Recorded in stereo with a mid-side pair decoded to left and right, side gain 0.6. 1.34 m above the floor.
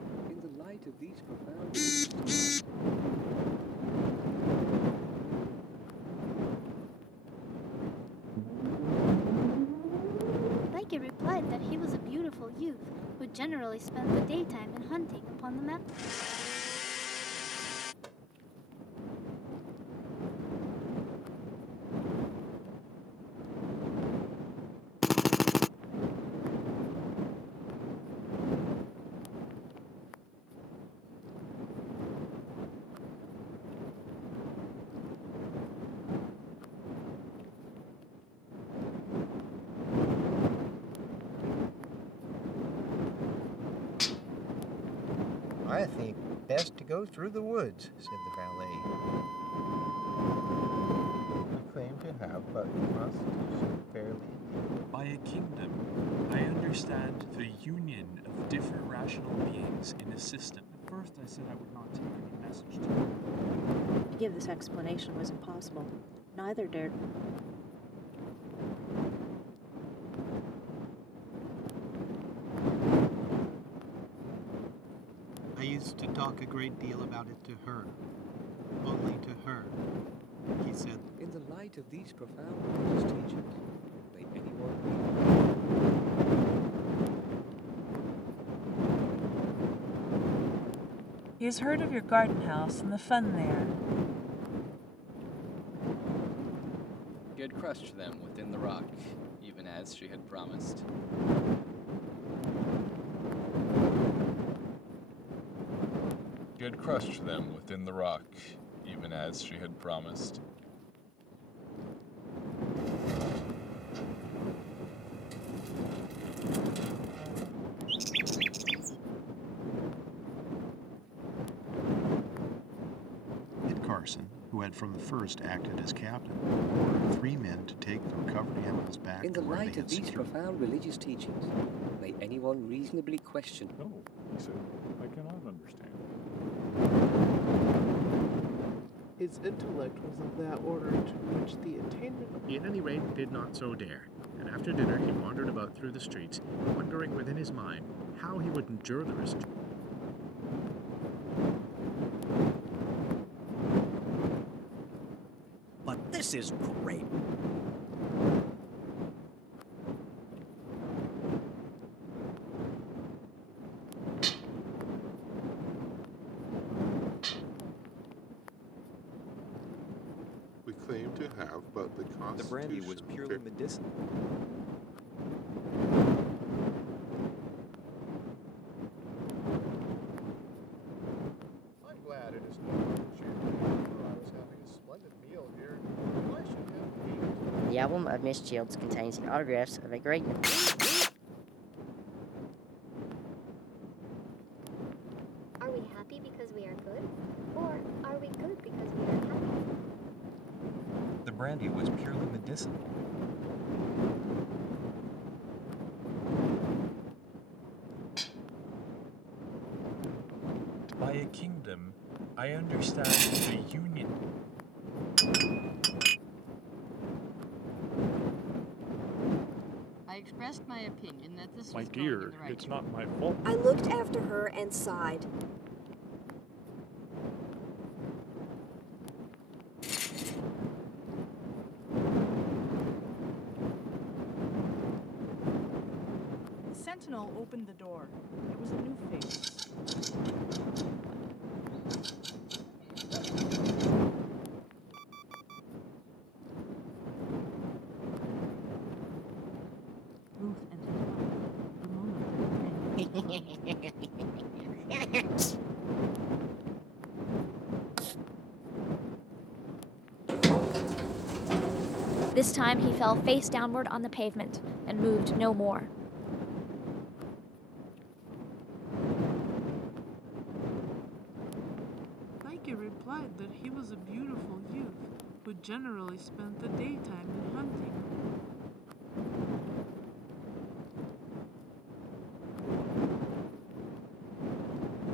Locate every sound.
0.3 s a man speaking: 25° right
1.7 s a phone buzzing: 30° left
8.4 s a whoosh: 70° right
10.7 s a woman speaking: 10° left
15.9 s a blender: 45° left
18.0 s a microwave: 15° right
25.0 s a drill: 15° left
44.0 s dishes clattering: 15° left
45.6 s a man speaking: 35° right
48.1 s a flute: 10° right
51.5 s a man speaking: 25° left
54.9 s a man speaking: 60° right
60.7 s a man speaking: 30° right
64.1 s a woman speaking: straight ahead
75.6 s a man speaking: 65° right
81.2 s a man speaking: 25° right
91.4 s a woman speaking: 5° left
97.4 s a man speaking: 25° left
106.6 s a man speaking: 30° left
112.8 s a cupboard door: 30° right
117.9 s a bird: 25° right
123.7 s a man speaking: 65° right
129.2 s a man speaking: 70° right
133.8 s a man speaking: 45° left
139.2 s a woman speaking: 5° left
142.5 s a man speaking: 30° right
155.9 s a man speaking: 30° right
164.2 s dishes clattering: 50° right
170.7 s a man speaking: 45° right
172.4 s a man speaking: 40° left
181.8 s a man speaking: 55° right
187.7 s a man speaking: 50° right
190.4 s a drill: 15° left
195.6 s a woman speaking: 65° right
201.3 s a man speaking: 25° right
208.2 s dishes clattering: 5° left
211.0 s a man speaking: 65° right
213.0 s a rattle: 50° right
215.2 s a clink: 40° right
220.1 s a woman speaking: 15° right
221.7 s a man speaking: 50° right
223.4 s a woman speaking: 35° right
229.8 s a rattle: 45° left
236.7 s a woman speaking: 15° left
239.2 s a bird: 10° right
244.9 s an alarm clock: 55° right
250.4 s a woman speaking: 35° right
253.0 s laughter: 45° right
255.4 s a whoosh: 25° left
258.0 s writing: 70° right
260.3 s a sliding door: 10° right
262.3 s a woman speaking: 10° left
272.4 s a woman speaking: 35° right